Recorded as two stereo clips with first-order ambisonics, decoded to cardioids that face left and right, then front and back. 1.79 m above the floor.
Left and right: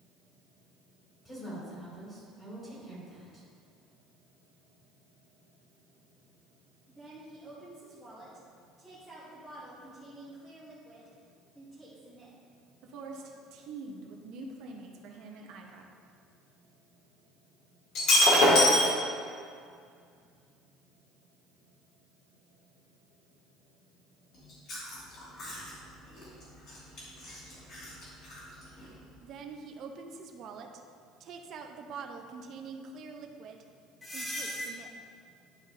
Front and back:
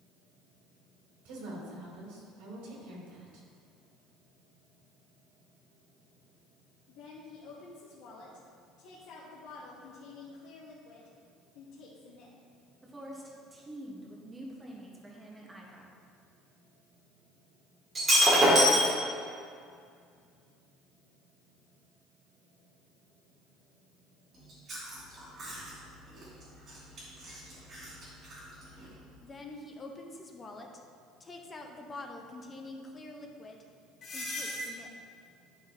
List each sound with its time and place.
1.2 s a woman speaking: 165° left, 2.5 m
6.9 s a woman speaking: straight ahead, 1.2 m
12.8 s a woman speaking: 105° right, 1.0 m
17.9 s breaking glass: 110° left, 1.9 m
24.3 s chewing: 125° left, 2.5 m
29.2 s a woman speaking: 65° right, 0.5 m
34.0 s a squeak: 20° left, 0.9 m